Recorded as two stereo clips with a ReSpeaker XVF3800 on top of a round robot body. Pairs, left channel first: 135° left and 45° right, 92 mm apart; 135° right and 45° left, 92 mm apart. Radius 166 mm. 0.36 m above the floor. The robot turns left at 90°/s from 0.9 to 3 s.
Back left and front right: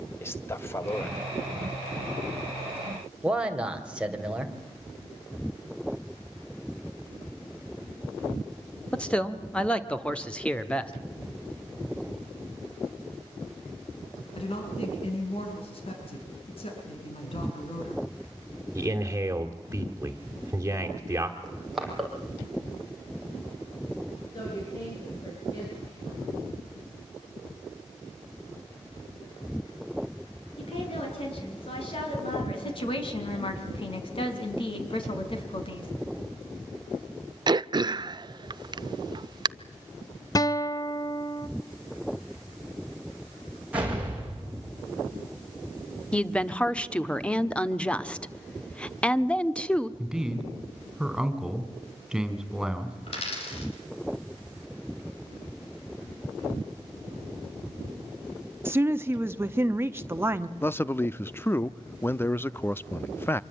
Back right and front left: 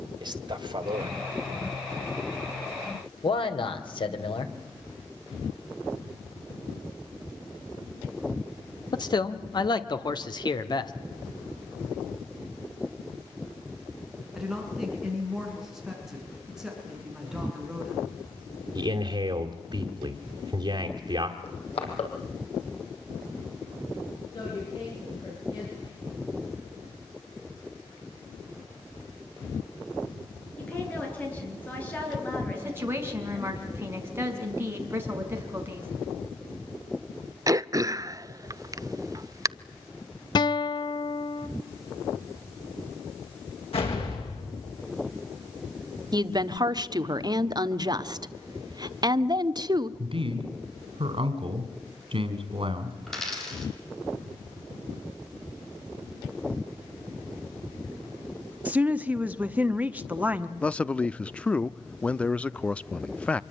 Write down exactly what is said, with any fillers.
Estafador. Why not? Said the miller. But still, I like the horses here best. I do not think any mortal suspects it, except maybe my daughter Rhoda. He inhaled deeply and yanked the octave. So you think you forgive me? He paid no attention, so I shouted louder. The situation, remarked the Phoenix, does indeed bristle with difficulties. He had been harsh to her and unjust. And then, too... Indeed, her uncle, James Blount, as soon as he was within reach, the line... Thus a belief is true when there is a corresponding fact.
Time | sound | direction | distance
0.2 | a man speaking | 75° left | 2.5 m
3.2 | a man speaking | 125° right | 3.5 m
8.9 | a man speaking | 150° right | 1.9 m
14.3 | a woman speaking | 130° left | 5.5 m
18.8 | a man speaking | 15° left | 1.9 m
21.4 | crushing | 135° right | 5.5 m
24.3 | a woman speaking | straight behind | 7 m
30.6 | a woman speaking | 150° left | 8.5 m
32.5 | a woman speaking | 110° left | 4.5 m
37.5 | throat clearing | 5° right | 0.6 m
40.4 | a guitar | 175° right | 1.3 m
43.7 | an explosion | 125° right | 7.5 m
46.1 | a woman speaking | 60° left | 1.6 m
50.0 | a man speaking | 40° left | 3.5 m
53.1 | a dropped coin | 140° left | 7 m
58.6 | a woman speaking | 15° right | 1.4 m
60.6 | a man speaking | 165° left | 0.8 m